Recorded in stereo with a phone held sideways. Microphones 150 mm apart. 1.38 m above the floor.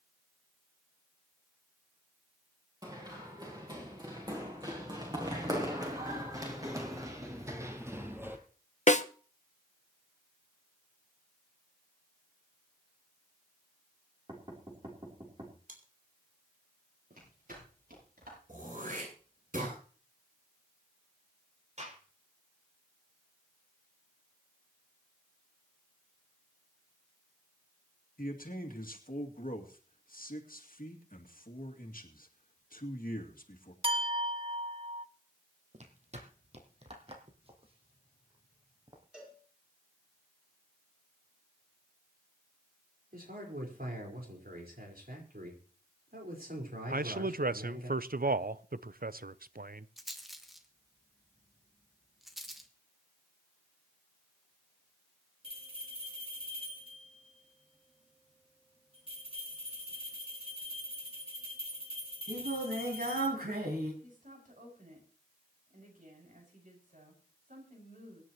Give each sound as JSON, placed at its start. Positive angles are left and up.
{"t": 2.8, "sound": "running footsteps", "side_deg": -30, "distance_m": 6.0}
{"t": 8.9, "sound": "a snare drum", "side_deg": 55, "distance_m": 0.8}
{"t": 14.3, "sound": "knocking", "side_deg": -30, "distance_m": 4.0}
{"t": 15.7, "sound": "chewing", "side_deg": -65, "distance_m": 4.0}
{"t": 17.1, "sound": "footsteps", "side_deg": -70, "distance_m": 9.5}
{"t": 18.5, "sound": "throat clearing", "side_deg": -65, "distance_m": 9.0}
{"t": 21.8, "sound": "a gunshot", "side_deg": -50, "distance_m": 7.0}
{"t": 28.2, "sound": "a man speaking", "side_deg": 70, "distance_m": 2.5}
{"t": 33.8, "sound": "a clink", "side_deg": -35, "distance_m": 1.2}
{"t": 35.7, "sound": "footsteps", "side_deg": -50, "distance_m": 2.5}
{"t": 39.1, "sound": "a cowbell", "side_deg": -5, "distance_m": 4.5}
{"t": 43.1, "sound": "a man speaking", "side_deg": -80, "distance_m": 5.0}
{"t": 46.9, "sound": "a man speaking", "side_deg": -75, "distance_m": 0.6}
{"t": 50.0, "sound": "a rattle", "side_deg": 0, "distance_m": 1.5}
{"t": 55.4, "sound": "a bell", "side_deg": -40, "distance_m": 1.7}
{"t": 62.3, "sound": "singing", "side_deg": -80, "distance_m": 5.0}
{"t": 64.0, "sound": "a woman speaking", "side_deg": -65, "distance_m": 6.5}